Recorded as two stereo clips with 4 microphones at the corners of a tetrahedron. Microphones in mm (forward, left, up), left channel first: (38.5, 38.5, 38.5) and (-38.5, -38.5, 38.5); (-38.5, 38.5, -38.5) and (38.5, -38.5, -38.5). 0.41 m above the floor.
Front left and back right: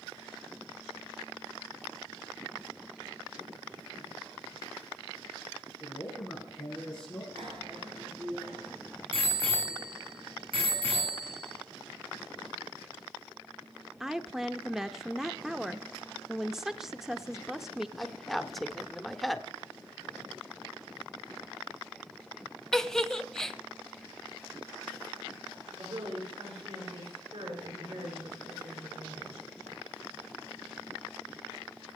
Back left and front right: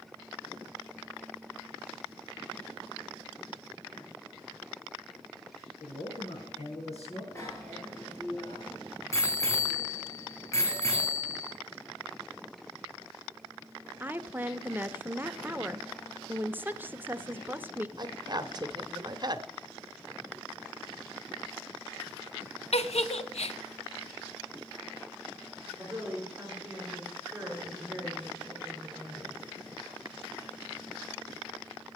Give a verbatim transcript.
I planned the match from that hour, and when such successes blessed me, I have taken it into my head.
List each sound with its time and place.
5.8 s a man speaking: 130° left, 7 m
7.3 s a bicycle bell: 160° right, 5 m
14.0 s a woman speaking: 55° right, 0.8 m
18.0 s a man speaking: 45° right, 1.0 m
22.7 s a giggle: 130° left, 0.8 m
25.8 s a woman speaking: 120° right, 8.5 m